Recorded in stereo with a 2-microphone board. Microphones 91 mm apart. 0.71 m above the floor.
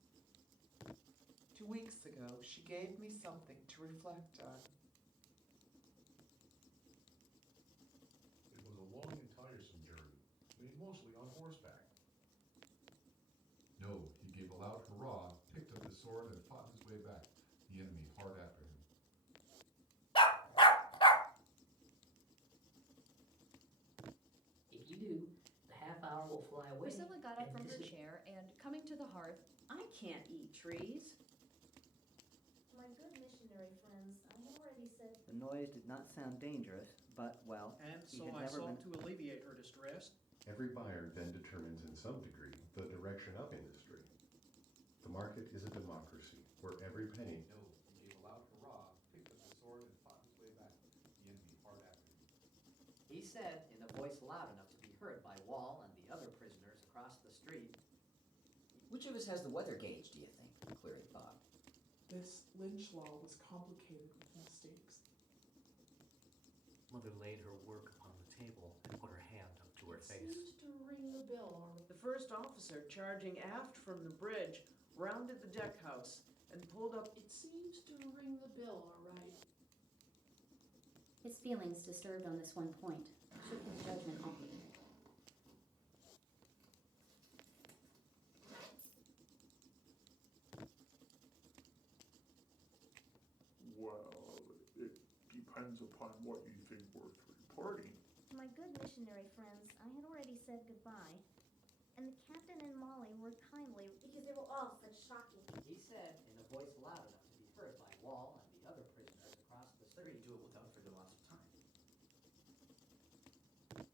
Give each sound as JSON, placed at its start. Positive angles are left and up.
{"t": 1.6, "sound": "a woman speaking", "side_deg": -15, "distance_m": 1.0}
{"t": 8.5, "sound": "a man speaking", "side_deg": -60, "distance_m": 3.0}
{"t": 13.8, "sound": "a man speaking", "side_deg": -65, "distance_m": 3.0}
{"t": 20.1, "sound": "a dog barking", "side_deg": 70, "distance_m": 0.7}
{"t": 24.7, "sound": "a man speaking", "side_deg": -30, "distance_m": 2.5}
{"t": 26.8, "sound": "a woman speaking", "side_deg": 0, "distance_m": 0.9}
{"t": 29.7, "sound": "a woman speaking", "side_deg": -15, "distance_m": 1.2}
{"t": 32.7, "sound": "a woman speaking", "side_deg": -45, "distance_m": 2.5}
{"t": 35.3, "sound": "a man speaking", "side_deg": 20, "distance_m": 0.5}
{"t": 37.8, "sound": "a man speaking", "side_deg": -5, "distance_m": 1.0}
{"t": 40.5, "sound": "a man speaking", "side_deg": 30, "distance_m": 1.0}
{"t": 47.5, "sound": "a man speaking", "side_deg": -50, "distance_m": 2.5}
{"t": 53.1, "sound": "a man speaking", "side_deg": 5, "distance_m": 1.1}
{"t": 58.9, "sound": "a man speaking", "side_deg": 35, "distance_m": 0.9}
{"t": 62.1, "sound": "a woman speaking", "side_deg": -10, "distance_m": 1.1}
{"t": 66.9, "sound": "a man speaking", "side_deg": -25, "distance_m": 0.9}
{"t": 69.9, "sound": "a woman speaking", "side_deg": -50, "distance_m": 2.0}
{"t": 71.9, "sound": "a woman speaking", "side_deg": 10, "distance_m": 1.1}
{"t": 77.2, "sound": "a woman speaking", "side_deg": -55, "distance_m": 2.0}
{"t": 81.2, "sound": "a woman speaking", "side_deg": -20, "distance_m": 0.9}
{"t": 83.3, "sound": "a zipper", "side_deg": -45, "distance_m": 2.0}
{"t": 88.8, "sound": "a dropped coin", "side_deg": 25, "distance_m": 1.7}
{"t": 93.6, "sound": "a man speaking", "side_deg": 30, "distance_m": 0.8}
{"t": 98.3, "sound": "a woman speaking", "side_deg": 10, "distance_m": 0.6}
{"t": 104.0, "sound": "a woman speaking", "side_deg": 45, "distance_m": 3.0}
{"t": 105.6, "sound": "a man speaking", "side_deg": 40, "distance_m": 3.0}
{"t": 110.0, "sound": "a man speaking", "side_deg": -50, "distance_m": 2.5}